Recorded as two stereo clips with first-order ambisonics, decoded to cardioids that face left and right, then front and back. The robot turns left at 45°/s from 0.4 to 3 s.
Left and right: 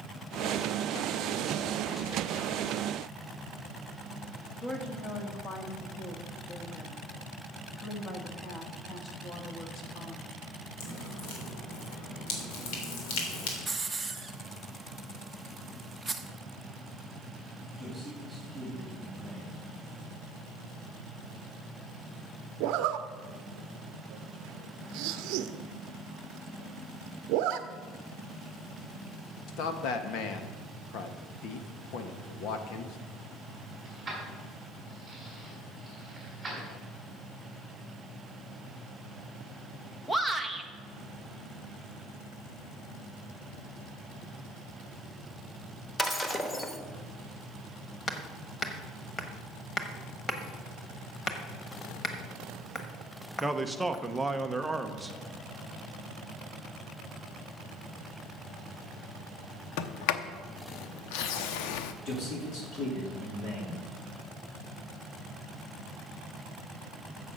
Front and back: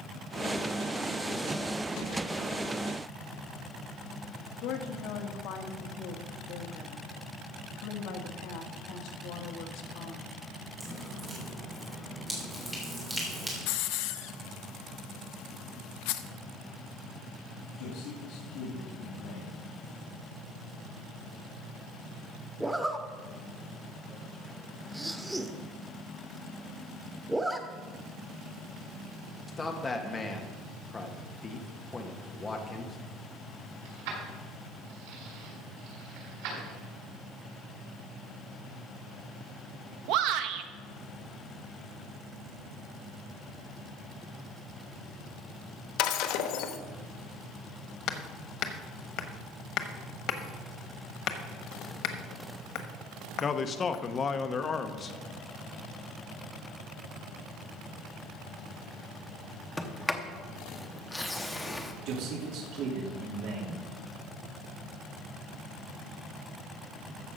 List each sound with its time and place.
4.6 s a woman speaking: 25° left, 1.9 m
10.8 s dripping: 100° left, 3 m
13.7 s a hiss: 10° right, 0.8 m
17.8 s a man speaking: 5° right, 2.5 m
22.6 s a zipper: 95° right, 0.7 m
29.5 s a man speaking: 75° left, 1.3 m
33.9 s keys jangling: 175° right, 5.5 m
40.1 s a shout: 175° left, 1.2 m
46.0 s breaking glass: 10° left, 1.1 m
48.1 s hammering: 20° left, 1.1 m
53.4 s a man speaking: 20° right, 0.7 m
59.8 s a sliding door: 85° left, 0.9 m
62.0 s a man speaking: 145° left, 2.5 m